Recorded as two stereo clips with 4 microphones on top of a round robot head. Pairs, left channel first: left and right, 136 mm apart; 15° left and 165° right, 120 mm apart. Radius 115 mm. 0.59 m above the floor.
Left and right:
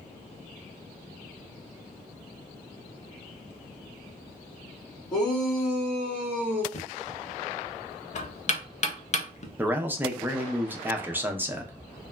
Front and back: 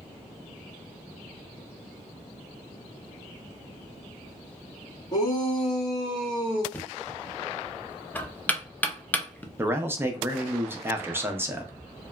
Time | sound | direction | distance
5.1 | a shout | 55° left | 1.4 m
6.7 | knocking | 90° left | 0.6 m
9.6 | a man speaking | 135° right | 0.6 m